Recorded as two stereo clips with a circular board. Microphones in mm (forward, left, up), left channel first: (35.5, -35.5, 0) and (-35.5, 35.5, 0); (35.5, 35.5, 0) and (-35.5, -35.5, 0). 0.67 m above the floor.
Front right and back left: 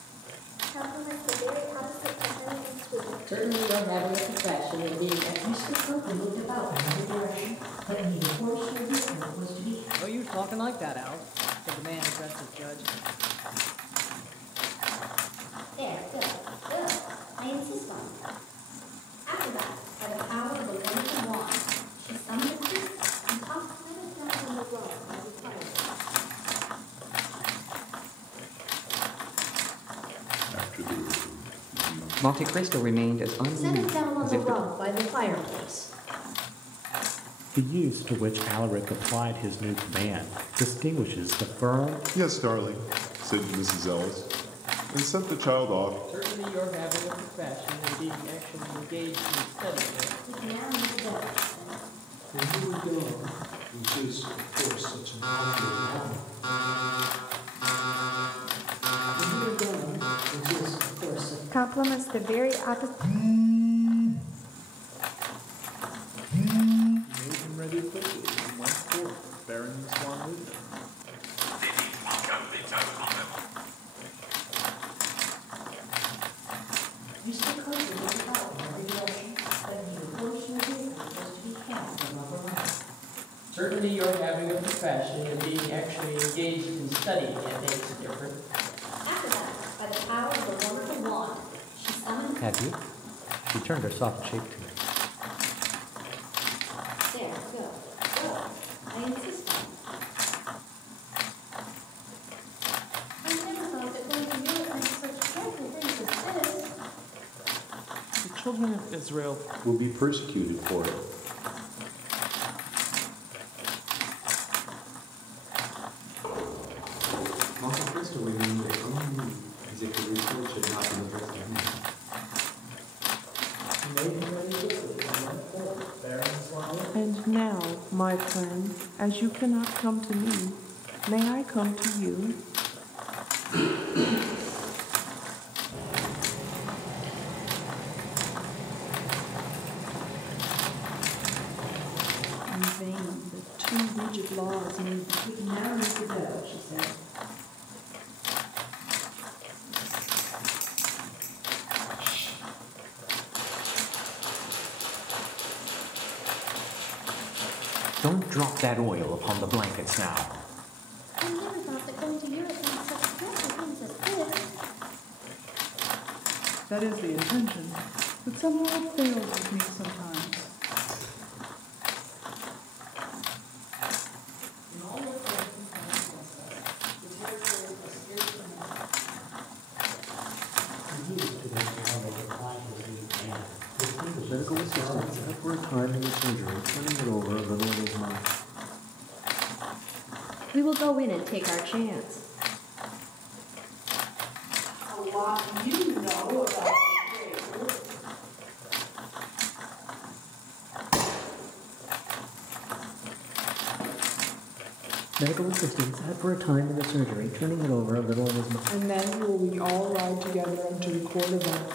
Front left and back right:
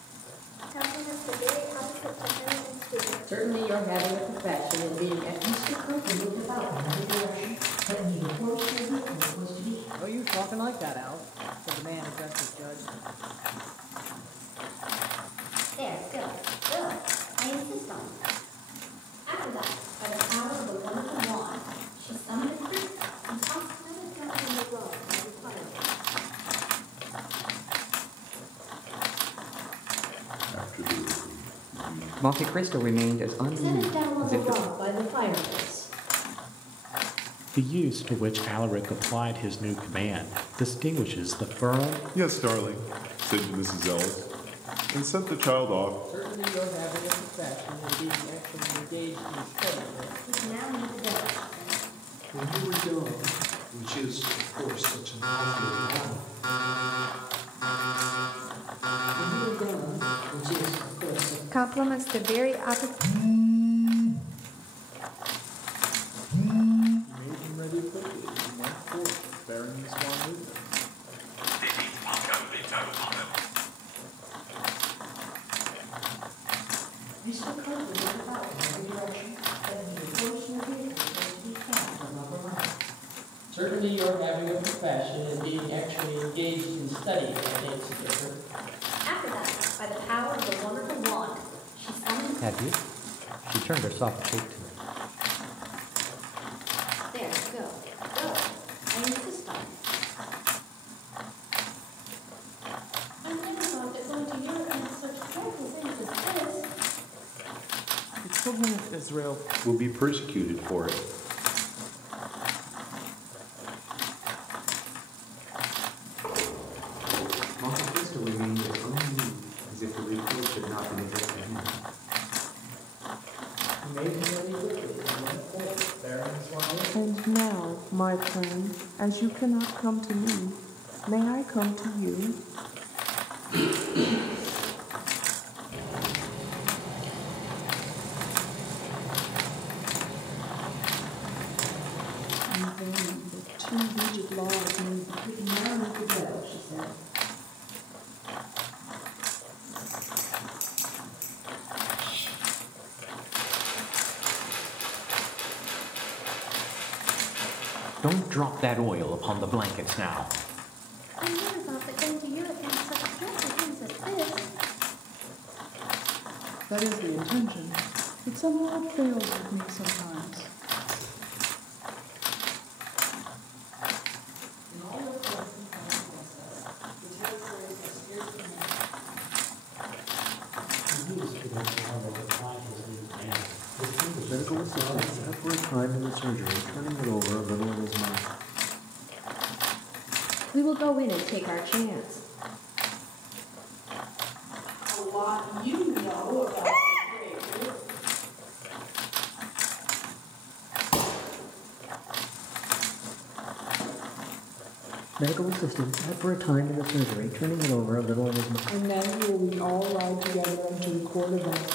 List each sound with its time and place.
0.7 s a woman speaking: 85° left, 1.7 m
3.3 s a woman speaking: 170° left, 1.3 m
5.4 s a man speaking: 100° right, 4.5 m
10.0 s a man speaking: 125° right, 0.6 m
15.8 s a woman speaking: 35° right, 3 m
19.3 s a woman speaking: 105° right, 3.5 m
23.8 s a woman speaking: 175° right, 1.9 m
30.5 s a man speaking: 20° left, 1.5 m
32.2 s a man speaking: 170° right, 0.6 m
33.6 s a woman speaking: 140° right, 1.8 m
37.6 s a man speaking: 125° left, 0.6 m
42.1 s a man speaking: 170° left, 0.7 m
46.1 s a woman speaking: 70° left, 1.0 m
50.3 s a woman speaking: 60° right, 3 m
52.3 s a man speaking: 50° right, 1.9 m
55.2 s an alarm clock: 5° right, 3 m
59.2 s a man speaking: 70° left, 1.7 m
61.5 s a woman speaking: 55° right, 0.6 m
63.0 s a phone buzzing: 40° left, 1.9 m
67.1 s a man speaking: 35° left, 1.0 m
71.6 s whispering: 95° left, 0.9 m
77.2 s a man speaking: 95° right, 4.5 m
83.5 s a woman speaking: 150° right, 4.5 m
89.0 s a woman speaking: 30° right, 3 m
92.4 s a man speaking: 90° right, 0.6 m
97.1 s a woman speaking: 40° right, 2.0 m
103.2 s a woman speaking: 105° right, 3 m
108.2 s a woman speaking: 65° left, 0.6 m
109.6 s a man speaking: 150° left, 0.9 m
116.2 s breathing: 15° right, 3.5 m
117.6 s a man speaking: 170° left, 2 m
123.8 s a man speaking: 80° right, 2.5 m
126.9 s a woman speaking: 20° left, 0.6 m
133.5 s throat clearing: 105° right, 4.5 m
135.7 s boiling: 155° right, 3.5 m
142.5 s a woman speaking: 60° left, 0.8 m
145.2 s a woman speaking: 110° right, 4.5 m
149.8 s a crack: 125° right, 4 m
151.9 s cutlery clinking: 150° right, 4 m
153.3 s a rattle: 30° right, 2.5 m
158.0 s a man speaking: 165° left, 0.7 m
161.2 s a woman speaking: 10° right, 1.2 m
166.7 s a woman speaking: 110° right, 0.9 m
170.9 s a finger snap: 110° right, 5 m
174.7 s a man speaking: 95° right, 4.5 m
180.9 s a man speaking: 115° right, 3.5 m
184.3 s a man speaking: 10° right, 0.9 m
190.5 s a woman speaking: 60° left, 0.7 m
194.7 s a woman speaking: 70° left, 2.5 m
196.6 s a baby crying: 15° right, 0.9 m
200.9 s a gunshot: 65° left, 3 m
203.8 s a snare drum: 20° left, 2 m
205.2 s a man speaking: 90° left, 0.6 m
208.7 s a woman speaking: 60° left, 1.2 m